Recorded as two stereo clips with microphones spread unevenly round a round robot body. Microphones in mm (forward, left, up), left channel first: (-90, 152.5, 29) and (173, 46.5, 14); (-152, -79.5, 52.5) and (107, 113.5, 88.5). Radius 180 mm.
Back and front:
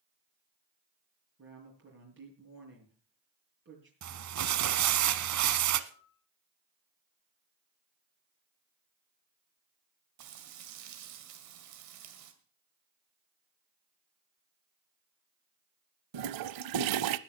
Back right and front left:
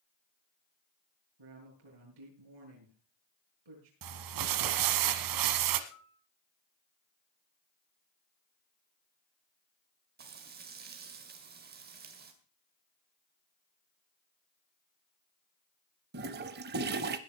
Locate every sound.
1.4 s a woman speaking: 25° left, 8.5 m
4.0 s crumpling: 5° left, 1.1 m
5.9 s a piano: 170° right, 6.5 m
10.2 s frying: 25° right, 2 m
16.1 s a toilet flushing: 25° right, 0.6 m